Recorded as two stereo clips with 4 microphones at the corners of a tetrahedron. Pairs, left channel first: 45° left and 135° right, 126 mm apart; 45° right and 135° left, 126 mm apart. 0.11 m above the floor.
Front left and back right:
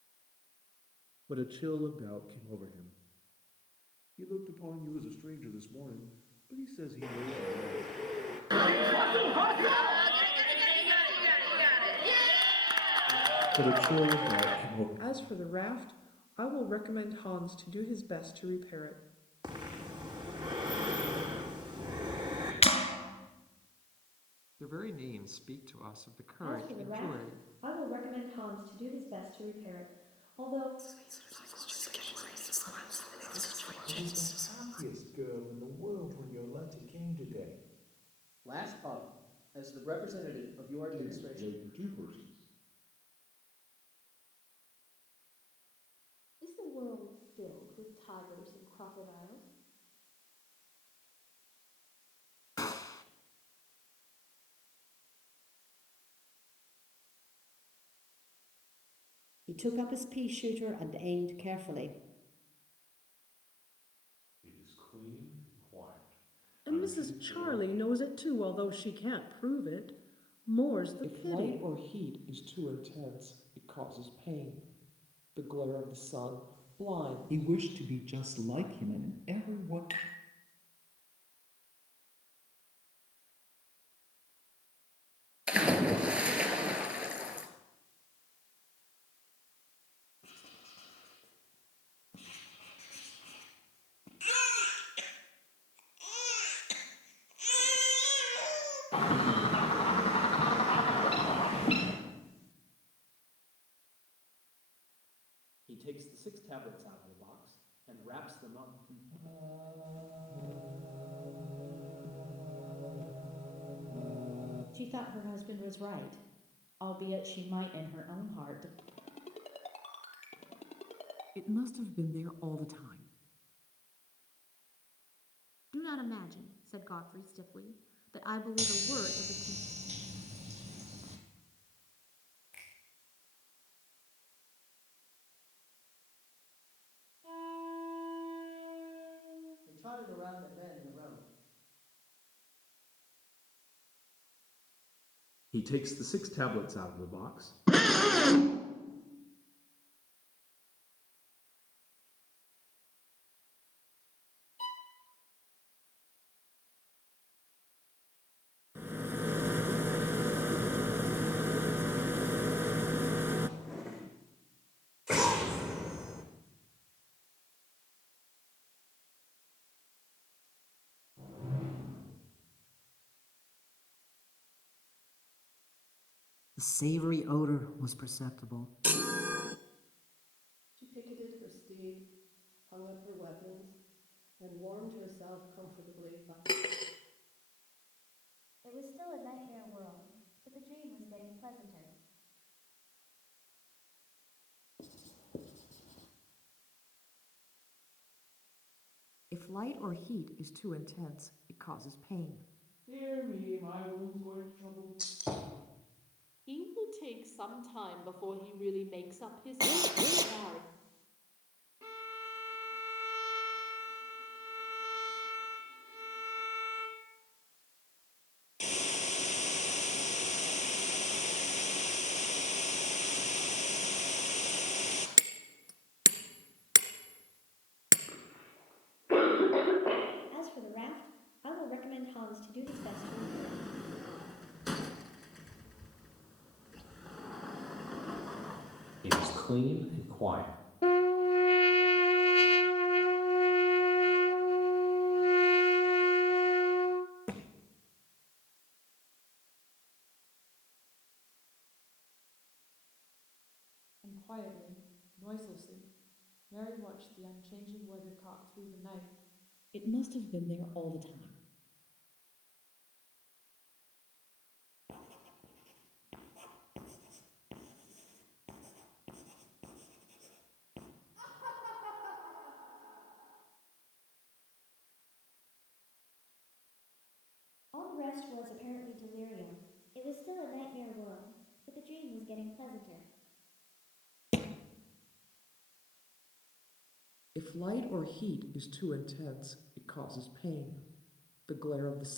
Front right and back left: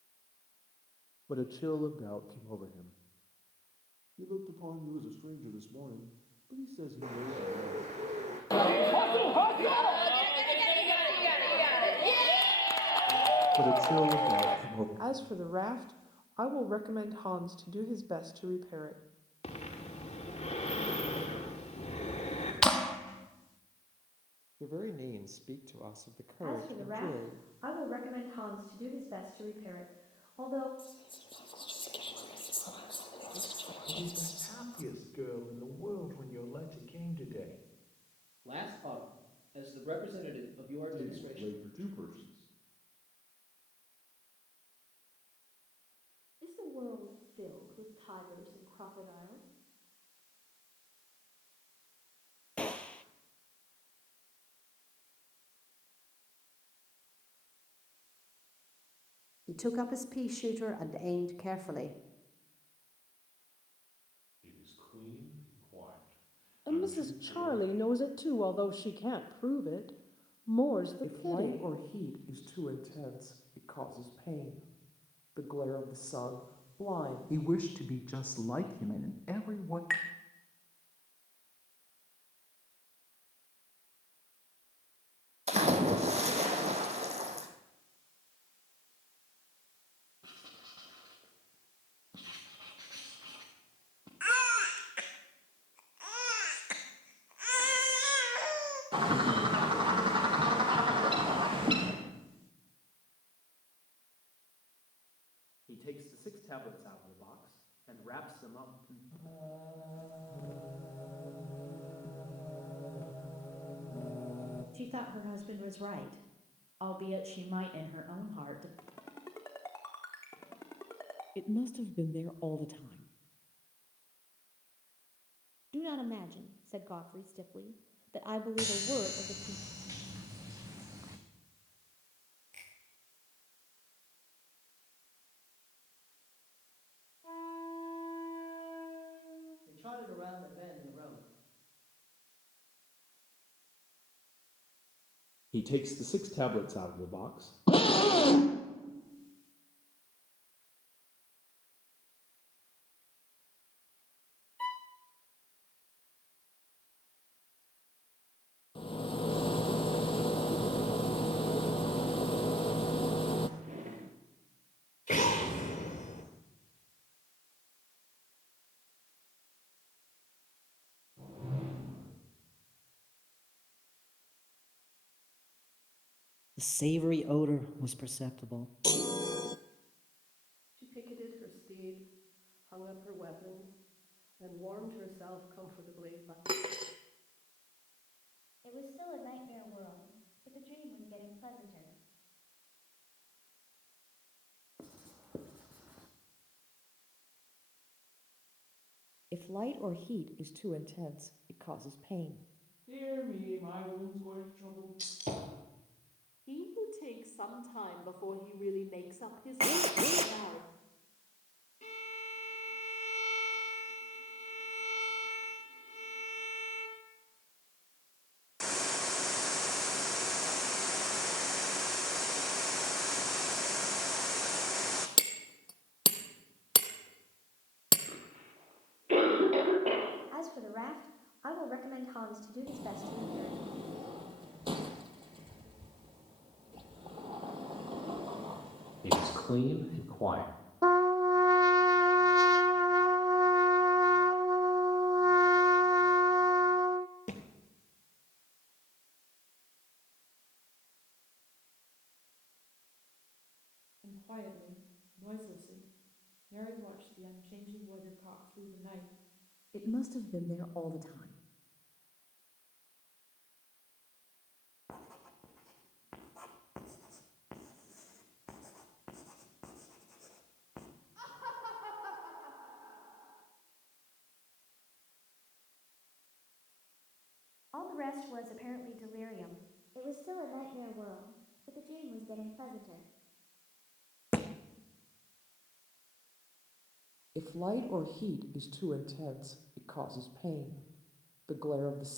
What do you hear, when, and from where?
1.3 s a man speaking: 95° right, 1.7 m
4.2 s a man speaking: 125° left, 3 m
7.0 s a bird: 135° left, 4 m
8.5 s a shout: 95° right, 2 m
13.6 s a man speaking: 70° left, 3 m
15.0 s a woman speaking: 85° left, 2 m
19.4 s breathing: 80° right, 6.5 m
22.6 s a clap: 40° left, 2 m
24.6 s a man speaking: 155° left, 1.9 m
26.4 s a woman speaking: 170° right, 4 m
30.8 s whispering: 40° right, 2.5 m
33.8 s a man speaking: 115° right, 6 m
38.5 s a man speaking: 160° left, 6.5 m
40.9 s a man speaking: 170° right, 3.5 m
46.4 s a woman speaking: 90° left, 5.5 m
52.6 s a gunshot: 25° left, 1.2 m
59.5 s a woman speaking: 135° right, 3.5 m
64.4 s a man speaking: 160° left, 8 m
66.7 s a woman speaking: 5° left, 1.8 m
71.0 s a woman speaking: 100° right, 3.5 m
77.3 s a woman speaking: 120° right, 2.5 m
79.9 s tapping: 45° left, 4.5 m
85.5 s a splash: 145° left, 2.5 m
90.2 s writing: 80° left, 5 m
94.2 s a baby crying: 60° left, 3.5 m
98.9 s a bird: 85° left, 5 m
105.7 s a man speaking: 105° right, 5.5 m
109.1 s singing: 120° right, 5.5 m
114.7 s a woman speaking: 165° left, 4.5 m
118.8 s a ringtone: 25° left, 4 m
121.3 s a woman speaking: 95° right, 1.4 m
125.7 s a woman speaking: 80° left, 1.5 m
128.6 s a chime: 160° right, 3 m
132.5 s a finger snap: 140° left, 10 m
137.2 s a flute: 95° right, 4.5 m
139.7 s a man speaking: 175° left, 8.5 m
145.5 s a man speaking: 5° right, 1.7 m
147.7 s a scream: 45° right, 2 m
154.6 s a violin: 35° left, 2 m
158.8 s a rattle: 65° right, 1.3 m
163.6 s a drawer: 135° left, 4 m
165.1 s an explosion: 50° right, 4 m
171.2 s a whoosh: 175° left, 9.5 m
176.6 s a man speaking: 40° left, 1.2 m
178.8 s a chime: 65° right, 0.8 m
180.8 s a woman speaking: 160° right, 6.5 m
186.4 s cutlery clinking: 95° left, 1.7 m
188.6 s a woman speaking: 90° right, 6.5 m
194.8 s writing: 60° left, 2.5 m
199.3 s a woman speaking: 90° left, 1.3 m
202.9 s a woman speaking: straight behind, 7 m
205.0 s a gunshot: 145° left, 4.5 m
206.5 s a woman speaking: 45° right, 4 m
209.6 s a drill: 170° left, 1.6 m
211.8 s a violin: 65° right, 5 m
218.6 s a hiss: 45° left, 2.5 m
225.2 s hammering: 85° right, 1.4 m
228.1 s a cough: 115° left, 8.5 m
230.3 s a woman speaking: 80° left, 4 m
232.7 s a sliding door: 135° left, 2.5 m
239.0 s a man speaking: 100° right, 4 m
240.8 s a trumpet: 80° left, 0.8 m
247.3 s a thud: 35° right, 3 m
254.0 s a woman speaking: 130° left, 5.5 m
259.7 s a woman speaking: 20° left, 3.5 m
264.9 s writing: 130° right, 4.5 m
271.2 s laughter: 160° right, 9.5 m
277.7 s a woman speaking: 40° left, 5.5 m
279.9 s a woman speaking: 85° left, 3.5 m
284.3 s a thud: 30° left, 1.8 m
287.4 s a woman speaking: 80° left, 2.5 m